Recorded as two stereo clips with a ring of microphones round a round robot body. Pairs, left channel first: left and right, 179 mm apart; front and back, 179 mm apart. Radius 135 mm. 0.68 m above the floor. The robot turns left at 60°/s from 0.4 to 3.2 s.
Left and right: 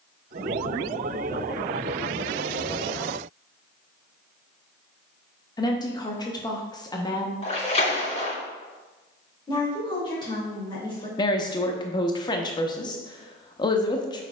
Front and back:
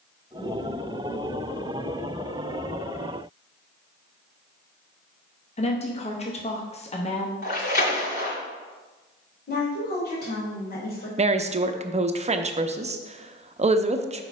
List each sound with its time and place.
5.6 s a woman speaking: 30° left, 1.0 m
7.4 s a splash: 35° left, 2.5 m
9.5 s a woman speaking: 25° left, 2.5 m
11.2 s a woman speaking: 145° left, 0.7 m